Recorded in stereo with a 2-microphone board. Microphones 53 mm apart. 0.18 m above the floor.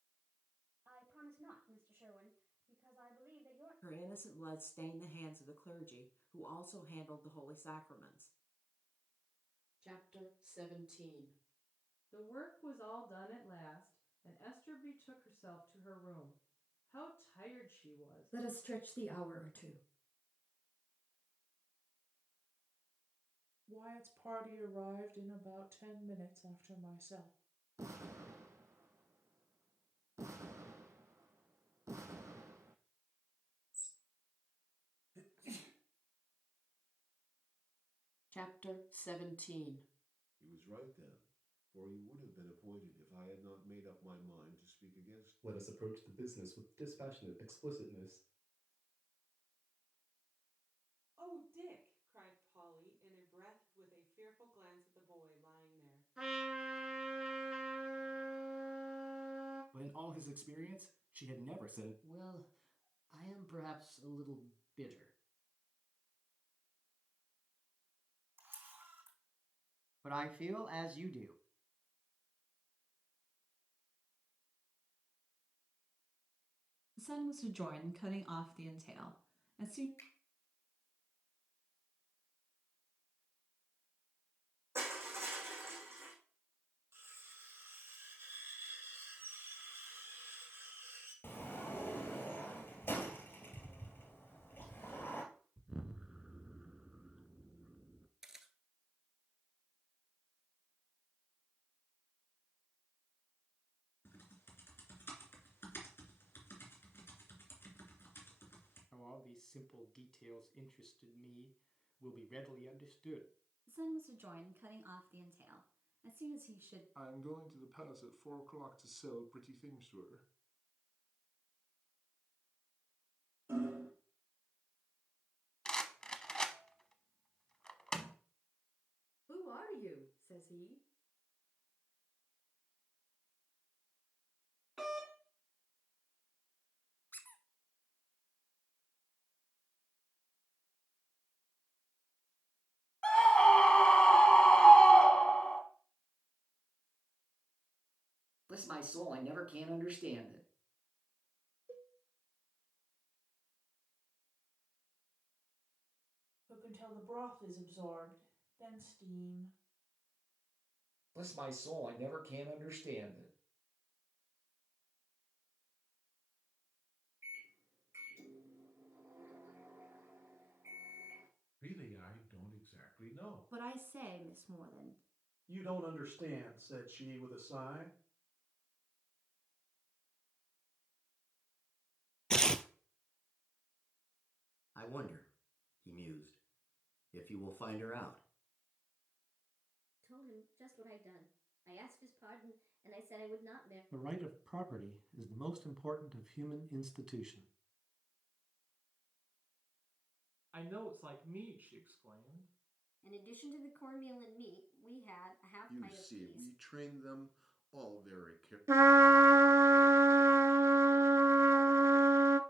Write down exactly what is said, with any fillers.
I promise not, Mister Sherwin, because I believe that your... Her innocent blood stained the hands of the clergy, who also handled the holy sacraments. Chapter seventeen. The work was all done at last, and Esther betook herself to her room. How tired she was! Let us stretch the hour or two. Wyatt's party arrived in about ten minutes after myself. Chapter seventeen. He was right then, for he would have been appointed if I had not made up my mind to speak against him. Let us approach the business with dispassionate explicitness. Oh, Dick! Cried Polly, in a breath, with a fearful glance at the boy lying there. But in all his experience, she had never said, "Well, I am perhaps a little bitter. But I feel as you do." The son was to join, cutting off the entail. As soon How all these simple details interested me will be readily understood. The son was to join, cutting off the entail. As soon as he should... I am going to the palace at four o'clock to sell pretty things to her. "Who are you?" says he. Bless my soul, I never can understand it. Cook until the broth is absorbed, then steam. Bless my soul, I never can understand it. Really, I don't exactly know. But I say, Miss Moreland. "You don't understand," said she with a sigh. "I wonder," he mused, "if you will find her out." Told him just what I'd done. I asked his pardon, and I said I would not marry. The right of property is the most important of human institution. "I know it's like meat," she exclaimed. In addition to the cornmeal and meat, we had a half pint of peas. You see, we trained them all very carefully.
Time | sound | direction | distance
0.8 | a woman speaking | 55° right (ahead or behind) | 5 m
3.8 | a woman speaking | 45° left (ahead or behind) | 1.5 m
9.8 | a woman speaking | 20° right (ahead or behind) | 4 m
12.1 | a woman speaking | 55° left (ahead or behind) | 2 m
18.3 | a woman speaking | 35° left (ahead or behind) | 3 m
23.7 | a woman speaking | 55° right (ahead or behind) | 2.5 m
27.8 | an explosion | 85° right | 1.4 m
33.7 | a bird | 15° right (ahead or behind) | 0.9 m
35.1 | a sneeze | 65° right (ahead or behind) | 3 m
38.3 | a woman speaking | 35° left (ahead or behind) | 1.2 m
40.4 | a man speaking | 55° right (ahead or behind) | 3 m
45.4 | a man speaking | 60° right (ahead or behind) | 4 m
51.2 | a woman speaking | 55° right (ahead or behind) | 4.5 m
56.2 | a trumpet | 15° right (ahead or behind) | 3 m
59.7 | a man speaking | 30° right (ahead or behind) | 1.5 m
62.0 | a man speaking | 5° right (ahead or behind) | 1.2 m
68.4 | a camera shutter | 45° right (ahead or behind) | 3.5 m
70.0 | a man speaking | 25° right (ahead or behind) | 1.0 m
77.0 | a woman speaking | 5° right (ahead or behind) | 1.5 m
80.0 | a finger snap | 60° left (ahead or behind) | 3.5 m
84.8 | crushing | 55° right (ahead or behind) | 4.5 m
86.9 | cutlery clinking | 50° right (ahead or behind) | 3 m
91.2 | a sliding door | 50° left (ahead or behind) | 2.5 m
95.6 | an explosion | 15° right (ahead or behind) | 0.9 m
98.2 | a camera shutter | 10° right (ahead or behind) | 1.3 m
104.0 | typing on a keyboard | 50° left (ahead or behind) | 3 m
108.9 | a man speaking | 15° left (ahead or behind) | 1.3 m
113.7 | a woman speaking | 50° right (ahead or behind) | 2.5 m
117.0 | a man speaking | 5° right (ahead or behind) | 1.4 m
123.5 | hammering | 55° right (ahead or behind) | 3.5 m
125.7 | a rattle | 15° left (ahead or behind) | 0.9 m
129.3 | a woman speaking | 60° left (ahead or behind) | 2 m
134.8 | a doorbell | 10° right (ahead or behind) | 2 m
137.1 | a squeak | 40° left (ahead or behind) | 0.8 m
143.0 | a scream | 20° left (ahead or behind) | 1.6 m
148.5 | a man speaking | 25° right (ahead or behind) | 2.5 m
151.7 | a cowbell | 45° right (ahead or behind) | 2 m
156.5 | a woman speaking | 50° right (ahead or behind) | 5 m
161.2 | a man speaking | 70° right (ahead or behind) | 3.5 m
167.2 | a microwave | 60° right (ahead or behind) | 2 m
171.6 | a man speaking | 35° left (ahead or behind) | 3.5 m
173.5 | a woman speaking | 50° right (ahead or behind) | 1.6 m
175.5 | a man speaking | 55° right (ahead or behind) | 4.5 m
182.3 | tearing paper | 15° left (ahead or behind) | 0.7 m
184.8 | a man speaking | 45° left (ahead or behind) | 1.5 m
190.0 | a woman speaking | 65° right (ahead or behind) | 3 m
193.9 | a man speaking | 15° right (ahead or behind) | 1.1 m
200.5 | a man speaking | 35° right (ahead or behind) | 2 m
203.0 | a woman speaking | 40° left (ahead or behind) | 1.4 m
205.7 | a man speaking | 5° right (ahead or behind) | 1.7 m
208.7 | a trumpet | 70° right (ahead or behind) | 0.6 m